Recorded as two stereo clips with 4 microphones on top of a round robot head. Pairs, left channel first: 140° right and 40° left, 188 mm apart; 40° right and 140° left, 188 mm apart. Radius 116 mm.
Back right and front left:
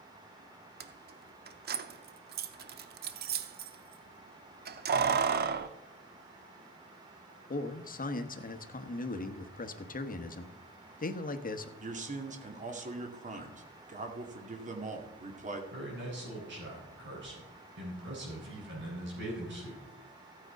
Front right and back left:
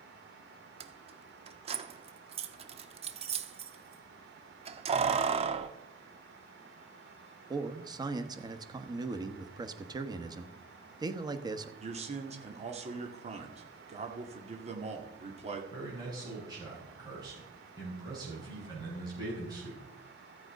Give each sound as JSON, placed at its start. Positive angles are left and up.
{"t": 0.8, "sound": "keys jangling", "azimuth_deg": 80, "distance_m": 0.8}
{"t": 7.5, "sound": "a man speaking", "azimuth_deg": -160, "distance_m": 1.2}
{"t": 11.8, "sound": "a man speaking", "azimuth_deg": 85, "distance_m": 2.0}
{"t": 15.7, "sound": "a man speaking", "azimuth_deg": 70, "distance_m": 6.5}